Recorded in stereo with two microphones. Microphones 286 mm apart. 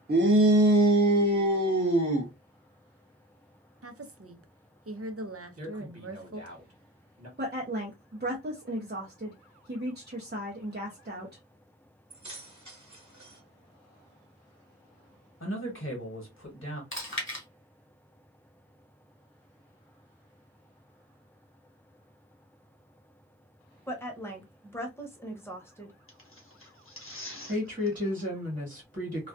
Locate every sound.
0.1 s a shout: 35° right (ahead or behind), 0.6 m; by 2.3 s 60° right (ahead or behind), 1.0 m
3.8 s a woman speaking: 50° right (ahead or behind), 0.6 m
5.6 s a man speaking: 55° right (ahead or behind), 1.2 m
7.4 s a woman speaking: 35° right (ahead or behind), 0.6 m
12.1 s keys jangling: 75° right (ahead or behind), 0.9 m
15.4 s a man speaking: 45° left (ahead or behind), 1.1 m
16.9 s chewing: 45° left (ahead or behind), 1.0 m
23.9 s a woman speaking: 10° left (ahead or behind), 0.8 m
26.1 s tearing paper: 50° left (ahead or behind), 0.8 m
27.5 s a woman speaking: 40° right (ahead or behind), 1.2 m